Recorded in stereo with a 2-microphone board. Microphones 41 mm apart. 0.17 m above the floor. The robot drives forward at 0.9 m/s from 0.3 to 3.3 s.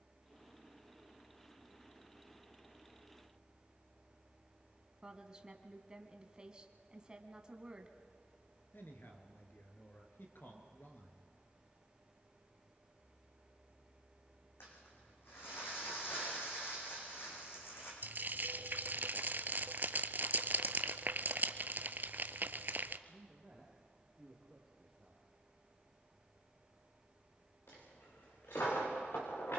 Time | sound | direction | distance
5.0 | a woman speaking | 20° right (ahead or behind) | 1.1 m
8.7 | a man speaking | 55° left (ahead or behind) | 3 m
14.6 | crumpling | 70° left (ahead or behind) | 5.5 m
18.0 | frying | 50° right (ahead or behind) | 0.8 m
23.1 | a man speaking | 5° left (ahead or behind) | 4 m
27.7 | a dropped coin | 70° left (ahead or behind) | 5 m